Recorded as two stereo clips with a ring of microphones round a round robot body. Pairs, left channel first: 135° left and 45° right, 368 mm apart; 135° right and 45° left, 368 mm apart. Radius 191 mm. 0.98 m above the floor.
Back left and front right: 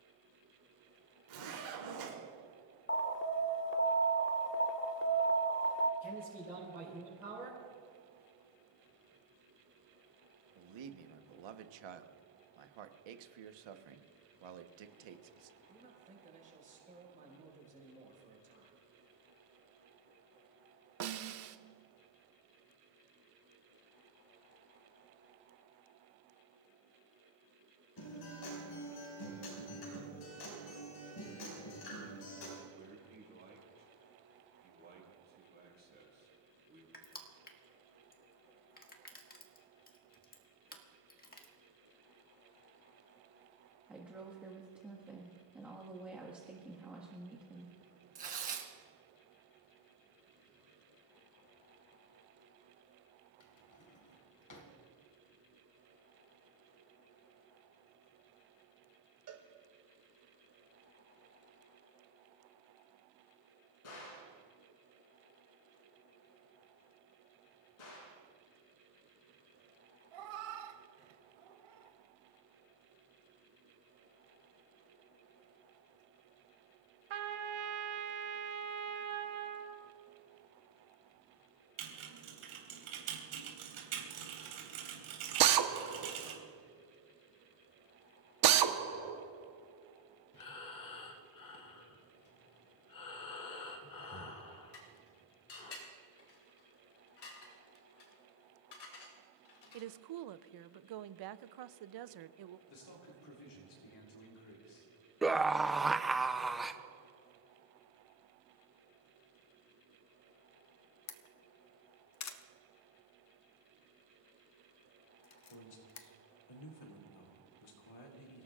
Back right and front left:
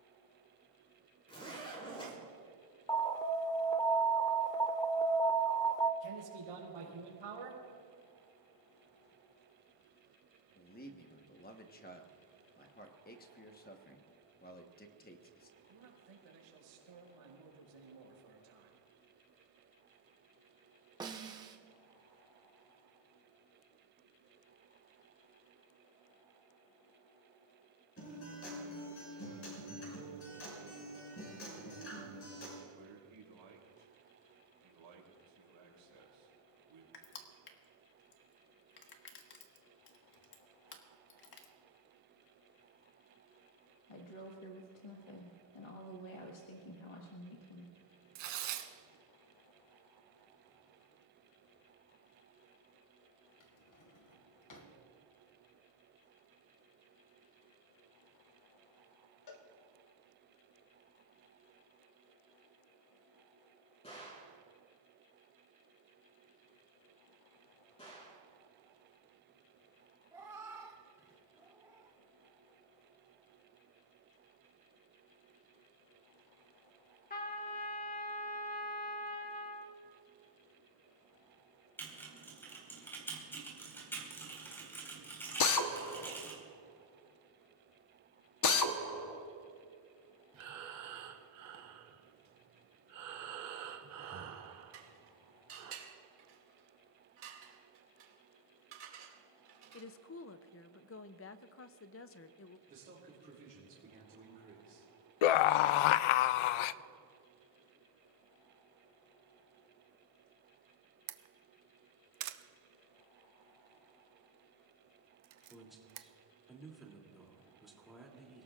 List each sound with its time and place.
1.3 s a zipper: 60° right, 5.5 m
2.9 s an alarm: 155° left, 1.2 m
6.0 s a man speaking: 40° left, 5 m
10.6 s a man speaking: 65° right, 1.2 m
15.6 s a man speaking: 25° left, 5.5 m
21.0 s a snare drum: 30° right, 0.6 m
28.0 s a guitar: 170° left, 6 m
32.7 s a man speaking: 20° left, 5.5 m
36.9 s crushing: 160° right, 1.5 m
43.9 s a woman speaking: 130° right, 1.6 m
48.1 s tearing paper: 25° left, 1.9 m
53.4 s a drawer: straight behind, 1.9 m
59.3 s a cowbell: 100° right, 1.4 m
63.8 s a gunshot: 150° left, 4 m
70.1 s a cat meowing: 35° right, 1.2 m
77.1 s a trumpet: 65° right, 1.4 m
81.8 s typing on a keyboard: 50° right, 4.5 m
85.4 s a drill: 85° right, 1.2 m
90.3 s breathing: 95° left, 1.5 m
94.7 s dishes clattering: 105° left, 2.5 m
99.7 s a woman speaking: 80° right, 0.6 m
102.7 s a man speaking: 115° left, 3.5 m
105.2 s a scream: 135° right, 0.5 m
111.1 s a camera shutter: 90° left, 0.7 m
115.5 s a man speaking: 135° left, 3 m